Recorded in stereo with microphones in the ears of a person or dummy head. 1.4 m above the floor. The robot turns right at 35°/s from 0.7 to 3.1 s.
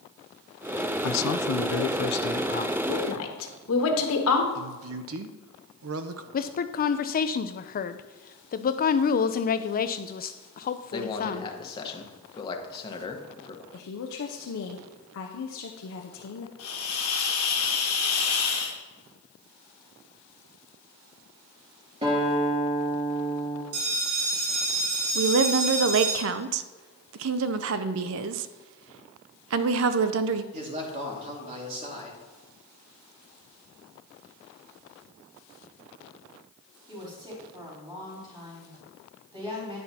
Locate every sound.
1.0 s a man speaking: 95° left, 0.6 m; by 2.7 s 155° left, 0.6 m
2.8 s a woman speaking: 75° left (ahead or behind), 1.5 m; by 4.5 s 80° left, 1.5 m
4.5 s a man speaking: 65° right (ahead or behind), 0.6 m
6.3 s a woman speaking: 35° left (ahead or behind), 0.5 m
10.9 s a man speaking: 25° left (ahead or behind), 1.2 m
13.7 s a woman speaking: 65° left (ahead or behind), 0.8 m
16.6 s a hiss: 65° left (ahead or behind), 1.9 m
22.0 s a guitar: 25° right (ahead or behind), 2.5 m
23.7 s a bell: 45° right (ahead or behind), 1.7 m
25.1 s a woman speaking: 65° right (ahead or behind), 0.6 m
30.5 s a man speaking: 35° right (ahead or behind), 2 m
36.9 s a woman speaking: 25° right (ahead or behind), 3.5 m